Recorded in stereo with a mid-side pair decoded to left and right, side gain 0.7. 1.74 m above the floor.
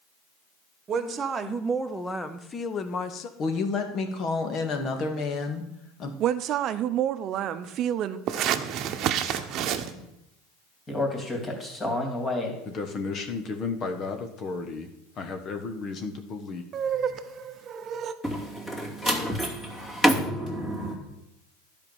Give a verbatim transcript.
Whence I, who mortal am, feel in myself. Will you let me call in another man? Um, Whence I, who mortal am, feel in. The orchestra kept sawing away. The definition given by that authority, I have every reason to believe.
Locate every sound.
0.9 s a woman speaking: 35° right, 1.5 m; by 3.3 s 50° left, 1.1 m
3.4 s a woman speaking: 45° left, 2.0 m
6.2 s a woman speaking: 50° right, 0.8 m
8.3 s scissors: 50° right, 0.9 m
10.9 s a man speaking: 20° left, 3.5 m
12.7 s a man speaking: 40° left, 1.3 m
16.7 s laughter: 40° right, 0.9 m
18.2 s a door slam: 15° left, 2.5 m